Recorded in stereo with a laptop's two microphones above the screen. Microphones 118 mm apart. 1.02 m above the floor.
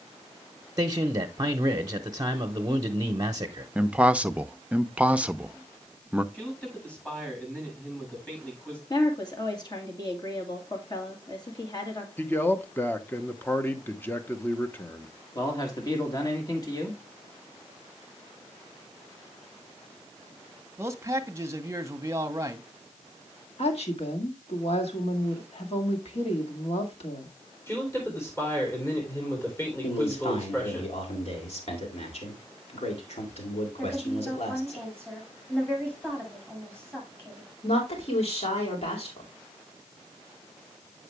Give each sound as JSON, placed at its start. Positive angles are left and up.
{"t": 0.8, "sound": "a man speaking", "side_deg": -30, "distance_m": 0.7}
{"t": 3.8, "sound": "a man speaking", "side_deg": -10, "distance_m": 0.7}
{"t": 6.3, "sound": "a man speaking", "side_deg": 10, "distance_m": 6.5}
{"t": 8.9, "sound": "a woman speaking", "side_deg": 35, "distance_m": 2.0}
{"t": 12.2, "sound": "a man speaking", "side_deg": 15, "distance_m": 1.0}
{"t": 15.3, "sound": "a man speaking", "side_deg": 35, "distance_m": 2.0}
{"t": 20.8, "sound": "a man speaking", "side_deg": -25, "distance_m": 1.0}
{"t": 23.6, "sound": "a woman speaking", "side_deg": 60, "distance_m": 1.8}
{"t": 27.7, "sound": "a man speaking", "side_deg": 20, "distance_m": 3.5}
{"t": 29.8, "sound": "a man speaking", "side_deg": 60, "distance_m": 3.0}
{"t": 33.8, "sound": "a woman speaking", "side_deg": 10, "distance_m": 6.0}
{"t": 37.6, "sound": "a woman speaking", "side_deg": 60, "distance_m": 4.5}